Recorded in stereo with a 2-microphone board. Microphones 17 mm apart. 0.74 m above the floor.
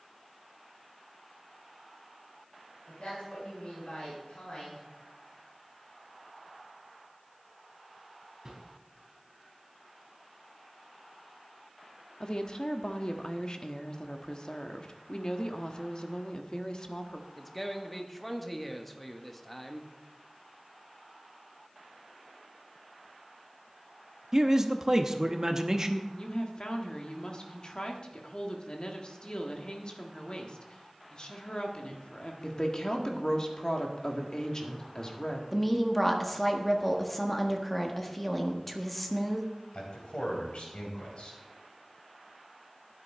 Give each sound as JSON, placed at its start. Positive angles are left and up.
{"t": 2.9, "sound": "a woman speaking", "side_deg": 60, "distance_m": 6.5}
{"t": 8.4, "sound": "a whoosh", "side_deg": -30, "distance_m": 3.0}
{"t": 12.2, "sound": "a woman speaking", "side_deg": 45, "distance_m": 1.1}
{"t": 17.4, "sound": "a man speaking", "side_deg": 10, "distance_m": 1.1}
{"t": 24.3, "sound": "a man speaking", "side_deg": -25, "distance_m": 0.9}
{"t": 26.1, "sound": "a woman speaking", "side_deg": 55, "distance_m": 1.7}
{"t": 32.4, "sound": "a woman speaking", "side_deg": 40, "distance_m": 1.8}
{"t": 35.5, "sound": "a woman speaking", "side_deg": 5, "distance_m": 1.5}
{"t": 39.7, "sound": "a man speaking", "side_deg": 80, "distance_m": 4.0}